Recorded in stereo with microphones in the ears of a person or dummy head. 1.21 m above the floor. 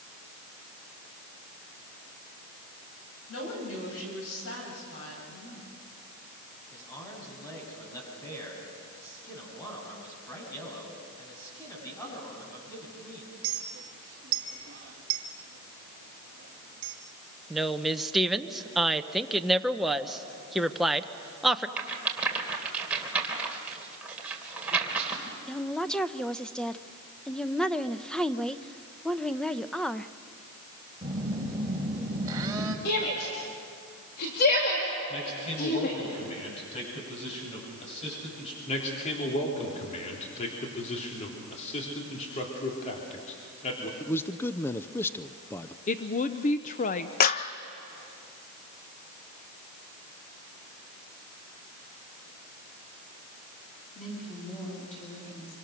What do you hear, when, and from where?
3.3 s a woman speaking: 80° left, 8.5 m; by 5.7 s 70° left (ahead or behind), 9.5 m
6.7 s a man speaking: 15° left (ahead or behind), 8 m
13.4 s a clink: 55° right (ahead or behind), 1.4 m
17.5 s a woman speaking: centre (ahead or behind), 0.8 m
21.8 s a rattle: 10° right (ahead or behind), 2.5 m
25.5 s a woman speaking: 5° left (ahead or behind), 0.6 m
31.0 s a phone buzzing: 20° right (ahead or behind), 2.5 m
32.9 s a shout: 55° left (ahead or behind), 3 m
35.1 s a man speaking: 35° left (ahead or behind), 8 m
38.7 s a man speaking: 35° left (ahead or behind), 3 m
44.0 s a man speaking: 15° left (ahead or behind), 0.5 m
45.9 s a woman speaking: 35° left (ahead or behind), 0.6 m
47.2 s a clap: 45° left (ahead or behind), 0.7 m
54.0 s a woman speaking: 40° left (ahead or behind), 8.5 m